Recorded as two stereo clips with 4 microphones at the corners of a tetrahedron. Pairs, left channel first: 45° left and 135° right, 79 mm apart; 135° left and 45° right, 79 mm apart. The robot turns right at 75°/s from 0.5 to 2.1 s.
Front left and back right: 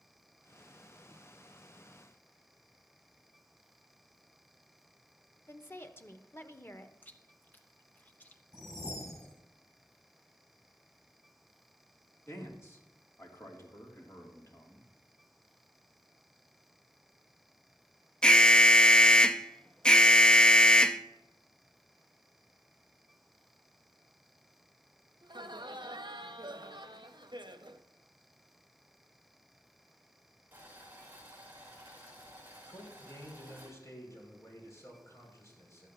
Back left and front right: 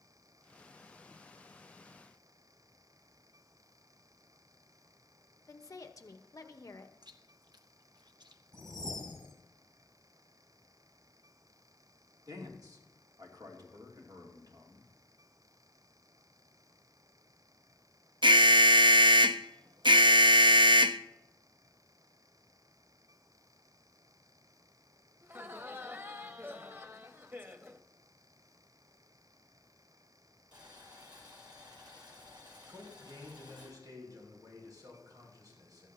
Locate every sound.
5.5 s a woman speaking: 100° left, 1.0 m
7.0 s chewing: 20° right, 0.8 m
8.5 s a whoosh: 100° left, 2.5 m
12.3 s a man speaking: 10° right, 2.5 m
18.2 s an alarm: 35° right, 0.5 m
25.2 s laughter: 110° right, 0.9 m
30.5 s boiling: 70° right, 5 m
32.7 s a man speaking: 5° right, 6 m